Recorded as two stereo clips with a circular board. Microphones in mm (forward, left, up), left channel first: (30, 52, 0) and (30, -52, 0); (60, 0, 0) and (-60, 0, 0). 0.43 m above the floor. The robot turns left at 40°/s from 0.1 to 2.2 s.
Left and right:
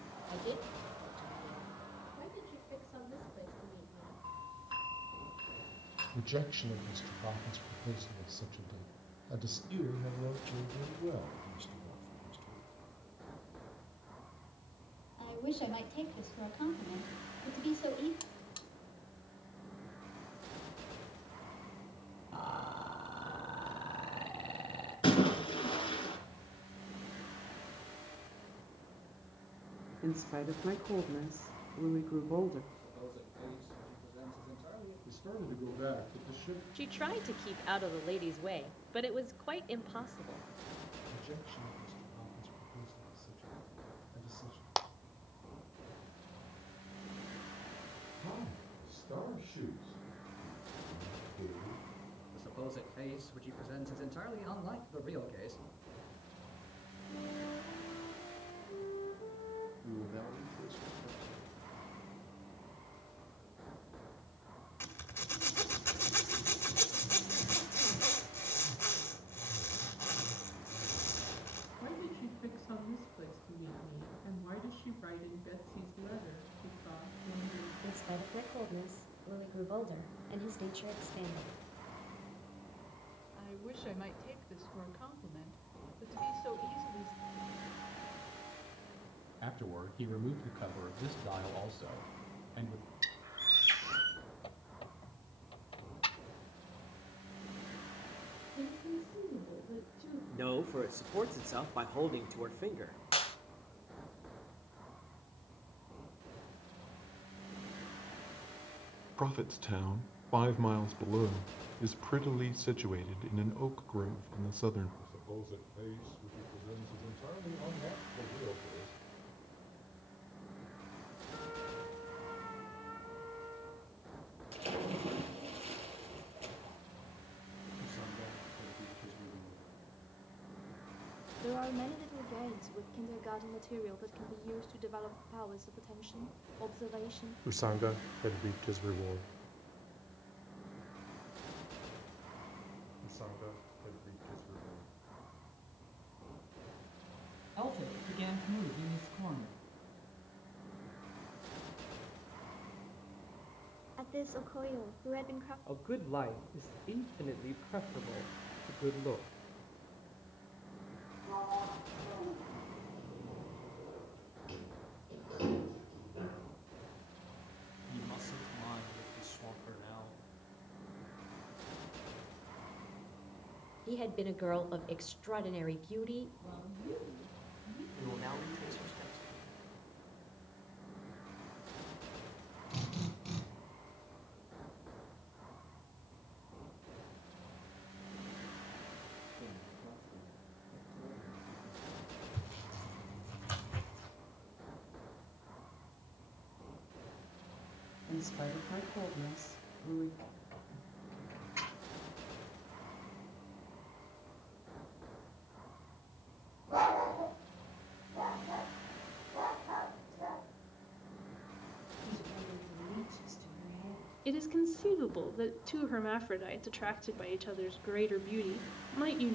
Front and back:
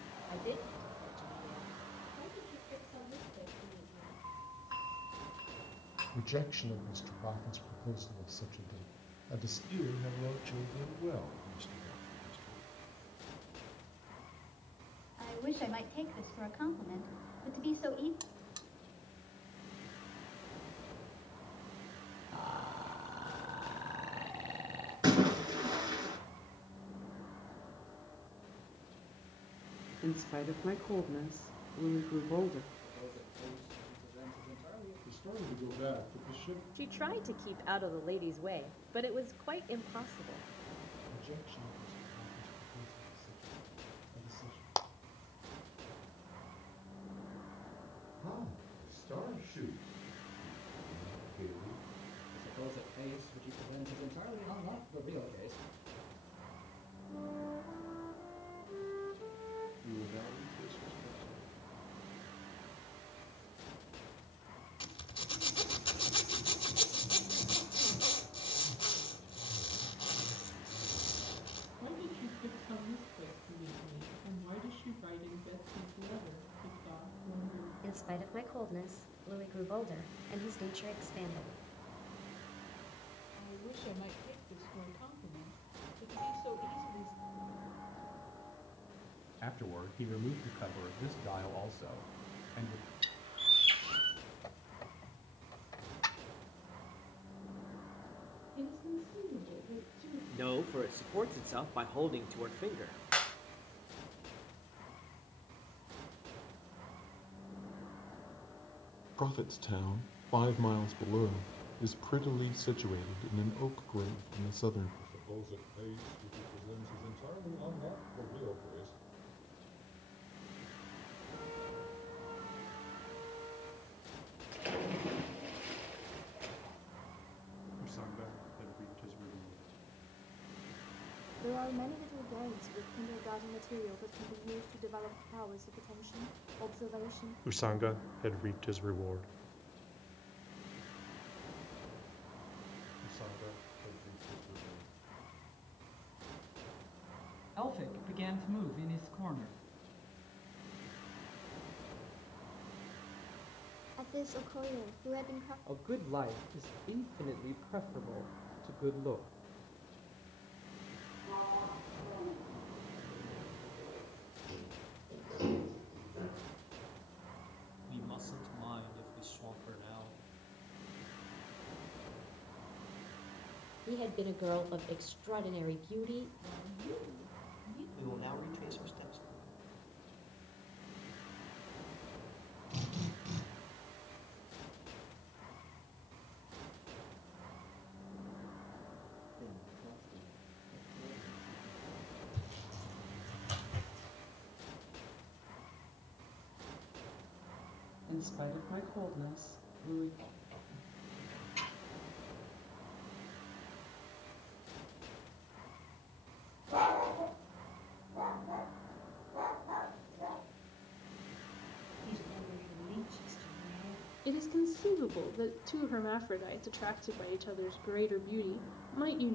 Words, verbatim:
I did? How did you fix on this question evening? Rejection of Mister Barton's proposal of such a deal. A dispute that worked very well, Mister Garfield. I wish I might take this for a compliment, but to be so easy. In spite of my coldness, Lily grew bolder. Suppose that Paige sees his answers entirely. She started to go back, but the ship... She tried to keep out of the lady's way, but it was quite impossible. Rejection of Mister Barton's proposal of such a, a decision. Hi, Star Shoes. Katie. The supposed case which he presents is entirely unlike the real case. We will now read his respects later. Why did you fix on this place to meet me? And why does she write in Betsy's letter? He thought, wondering. In spite of my coldness, Lily grew bolder, and his nature expanded. I wish I might take this for a compliment, but to be so easily... Afterward, he removed the cover of this dial also, and with... Inconceivable that two... No, for it supports itself by holding to her finger. Prophetstown, five miles below, is prettily situated in an oak grove on the southern... The supposed case which he presents is entirely unlike the real case. Cassandra then greeted his roommate. There are many little games with kindergarten material that can be used to develop the powers of attention, observation. Usanga had reaped his reward. Usanga had reaped his reward. Elphick began to move in his corner. At this, Okoyo, who had been crafting... A good life is infinitely preferable to good looks. We mustn't mind if we swamp her now. He had been a girl of extraordinary beauty. While you... you we will now retrace our steps a little. Then Trotsky had told me something frightful. In spite of my coldness, Louis... He's ordering leeches to her head. It is conceivable that two hermaphrodites attracted by each other's greater beauty might unite.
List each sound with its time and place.
0.3 s a woman speaking: 55° right, 2 m; by 1.7 s 110° right, 2 m
2.2 s a woman speaking: 150° right, 8.5 m; by 4.1 s 155° right, 8.5 m
4.2 s a doorbell: 125° right, 7 m
6.1 s a man speaking: 55° right, 2 m
9.7 s a man speaking: 85° right, 2.5 m
15.2 s a woman speaking: 75° left, 3 m
18.2 s a buzzer: 130° left, 0.7 m
22.3 s a rattle: 120° right, 8 m
25.0 s a splash: 125° left, 3.5 m
30.0 s a woman speaking: 60° right, 1.1 m
32.7 s a man speaking: 130° right, 7.5 m
35.0 s a man speaking: 140° right, 4.5 m
36.8 s a woman speaking: 170° right, 0.7 m
41.1 s a man speaking: 175° left, 6.5 m
44.8 s a clap: 5° left, 0.8 m
48.2 s a man speaking: 115° right, 6 m
52.3 s a man speaking: straight behind, 4.5 m
57.1 s a flute: 105° left, 4 m
59.8 s a man speaking: 135° right, 5 m
64.8 s a zipper: 25° left, 2 m
71.8 s a woman speaking: 150° left, 5.5 m
77.8 s a woman speaking: 95° right, 2 m
83.4 s a woman speaking: 5° right, 1.7 m
86.2 s a bell: 140° right, 6.5 m
89.4 s a man speaking: 60° right, 2.5 m
93.0 s a bird: 145° right, 0.9 m
94.4 s a squeak: 60° left, 0.6 m
98.5 s a woman speaking: 160° right, 9.5 m
100.3 s a man speaking: 125° right, 0.9 m
103.1 s a clap: 80° left, 1.5 m
109.2 s a man speaking: 15° right, 1.1 m
115.0 s a man speaking: 160° right, 9.5 m
121.3 s a trumpet: straight behind, 5.5 m
124.5 s a splash: 105° right, 3.5 m
127.8 s a man speaking: 90° right, 3.5 m
131.4 s a woman speaking: 160° right, 0.8 m
137.4 s a man speaking: 95° right, 0.9 m
143.0 s a man speaking: 145° right, 2 m
147.6 s a man speaking: 100° right, 3.5 m
154.0 s a woman speaking: 150° right, 0.9 m
155.7 s a man speaking: 145° left, 1.0 m
161.3 s a sliding door: 125° right, 8 m
167.9 s a man speaking: 145° left, 4 m
173.9 s a woman speaking: 175° left, 1.6 m
176.4 s a woman speaking: 150° right, 10 m
177.9 s a man speaking: 30° right, 3.5 m
182.7 s a drill: straight behind, 8 m
189.4 s a man speaking: 125° right, 6.5 m
192.3 s sawing: 160° right, 9.5 m
198.1 s a woman speaking: 140° left, 3 m
200.2 s a squeak: 155° right, 5 m
206.7 s a dog barking: 140° right, 8.5 m
212.1 s a woman speaking: 150° right, 6 m
214.2 s a woman speaking: 15° left, 1.3 m